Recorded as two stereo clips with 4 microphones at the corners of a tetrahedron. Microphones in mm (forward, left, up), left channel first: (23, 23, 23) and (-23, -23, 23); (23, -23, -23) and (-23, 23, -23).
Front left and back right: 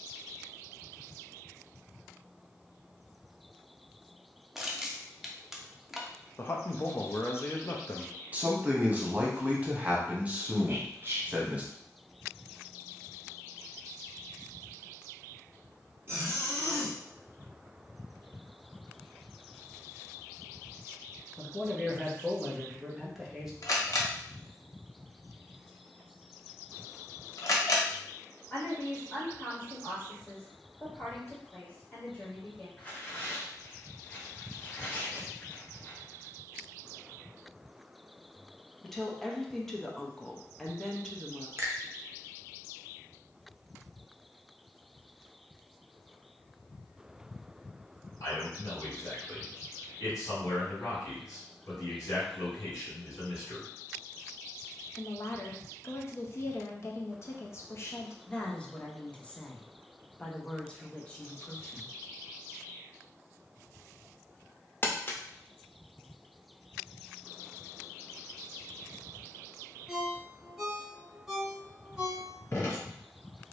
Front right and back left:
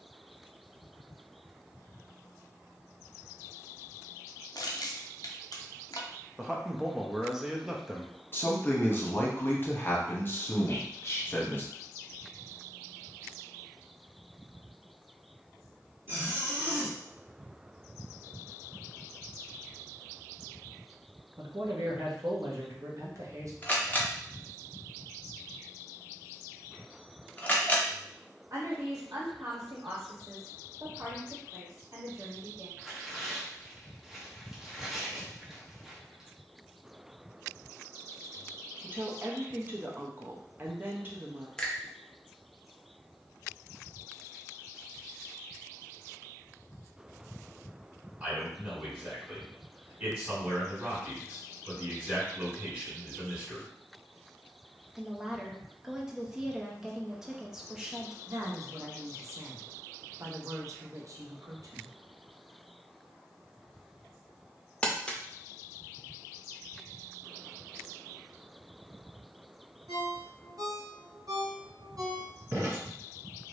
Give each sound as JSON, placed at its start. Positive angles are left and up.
{"t": 4.5, "sound": "crushing", "azimuth_deg": -45, "distance_m": 0.5}
{"t": 6.4, "sound": "a man speaking", "azimuth_deg": 60, "distance_m": 0.6}
{"t": 8.3, "sound": "a man speaking", "azimuth_deg": -80, "distance_m": 0.9}
{"t": 10.7, "sound": "whispering", "azimuth_deg": -90, "distance_m": 0.8}
{"t": 16.1, "sound": "a zipper", "azimuth_deg": -175, "distance_m": 1.3}
{"t": 21.4, "sound": "a man speaking", "azimuth_deg": 145, "distance_m": 1.0}
{"t": 23.6, "sound": "a camera shutter", "azimuth_deg": 20, "distance_m": 0.7}
{"t": 28.5, "sound": "a woman speaking", "azimuth_deg": 105, "distance_m": 1.4}
{"t": 32.8, "sound": "tearing paper", "azimuth_deg": 60, "distance_m": 0.9}
{"t": 38.8, "sound": "a woman speaking", "azimuth_deg": 130, "distance_m": 0.7}
{"t": 41.6, "sound": "a finger snap", "azimuth_deg": -120, "distance_m": 0.7}
{"t": 48.2, "sound": "a man speaking", "azimuth_deg": 55, "distance_m": 1.9}
{"t": 55.0, "sound": "a woman speaking", "azimuth_deg": 60, "distance_m": 0.6}
{"t": 58.3, "sound": "a woman speaking", "azimuth_deg": 115, "distance_m": 0.8}
{"t": 64.8, "sound": "crumpling", "azimuth_deg": 20, "distance_m": 0.5}
{"t": 69.9, "sound": "a ringtone", "azimuth_deg": 145, "distance_m": 1.3}
{"t": 72.5, "sound": "dripping", "azimuth_deg": 85, "distance_m": 1.6}